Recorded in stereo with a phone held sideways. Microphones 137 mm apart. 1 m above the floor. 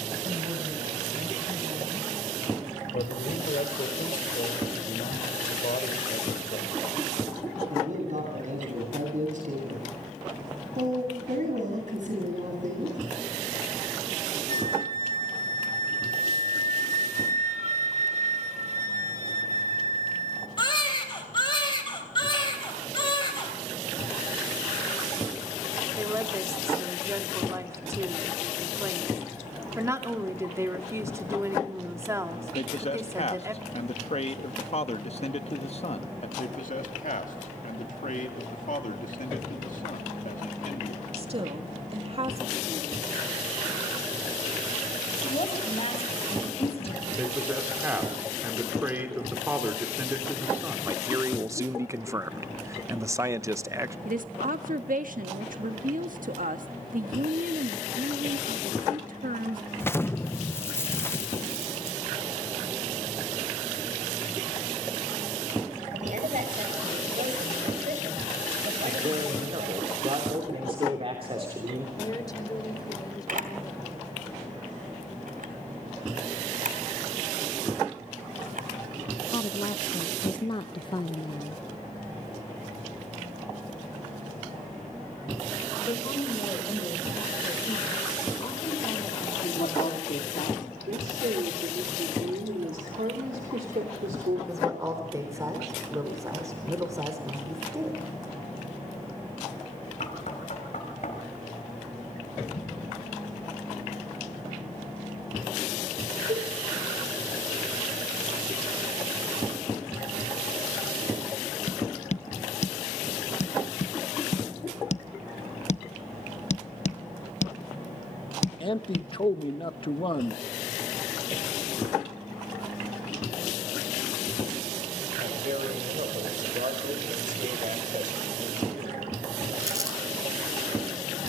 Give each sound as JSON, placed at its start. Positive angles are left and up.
{"t": 0.2, "sound": "a woman speaking", "side_deg": -80, "distance_m": 5.0}
{"t": 2.9, "sound": "a man speaking", "side_deg": 85, "distance_m": 3.5}
{"t": 7.7, "sound": "a man speaking", "side_deg": -65, "distance_m": 9.5}
{"t": 14.5, "sound": "a flute", "side_deg": -60, "distance_m": 2.5}
{"t": 20.6, "sound": "a baby crying", "side_deg": 35, "distance_m": 3.5}
{"t": 26.0, "sound": "a woman speaking", "side_deg": -20, "distance_m": 2.0}
{"t": 32.5, "sound": "a man speaking", "side_deg": 50, "distance_m": 1.0}
{"t": 36.4, "sound": "a man speaking", "side_deg": 70, "distance_m": 2.5}
{"t": 41.1, "sound": "a woman speaking", "side_deg": -45, "distance_m": 2.0}
{"t": 45.2, "sound": "a woman speaking", "side_deg": 50, "distance_m": 5.5}
{"t": 47.2, "sound": "a man speaking", "side_deg": -15, "distance_m": 3.0}
{"t": 50.9, "sound": "a man speaking", "side_deg": -20, "distance_m": 0.7}
{"t": 54.0, "sound": "a woman speaking", "side_deg": -80, "distance_m": 1.3}
{"t": 59.8, "sound": "an explosion", "side_deg": 15, "distance_m": 0.6}
{"t": 65.9, "sound": "a woman speaking", "side_deg": -70, "distance_m": 5.5}
{"t": 68.8, "sound": "a man speaking", "side_deg": -45, "distance_m": 2.5}
{"t": 72.0, "sound": "a woman speaking", "side_deg": 30, "distance_m": 4.5}
{"t": 73.3, "sound": "a camera shutter", "side_deg": -80, "distance_m": 2.5}
{"t": 79.3, "sound": "a woman speaking", "side_deg": 35, "distance_m": 0.6}
{"t": 85.8, "sound": "a woman speaking", "side_deg": 35, "distance_m": 5.0}
{"t": 89.4, "sound": "a woman speaking", "side_deg": 70, "distance_m": 2.5}
{"t": 90.9, "sound": "a woman speaking", "side_deg": -80, "distance_m": 3.0}
{"t": 94.5, "sound": "a woman speaking", "side_deg": -25, "distance_m": 3.5}
{"t": 100.0, "sound": "knocking", "side_deg": 60, "distance_m": 5.0}
{"t": 102.5, "sound": "an explosion", "side_deg": 65, "distance_m": 7.0}
{"t": 106.3, "sound": "a cowbell", "side_deg": -80, "distance_m": 4.5}
{"t": 111.7, "sound": "tapping", "side_deg": 55, "distance_m": 0.6}
{"t": 118.6, "sound": "a man speaking", "side_deg": 40, "distance_m": 1.2}
{"t": 125.2, "sound": "a man speaking", "side_deg": -75, "distance_m": 5.0}
{"t": 129.6, "sound": "crumpling", "side_deg": -25, "distance_m": 3.5}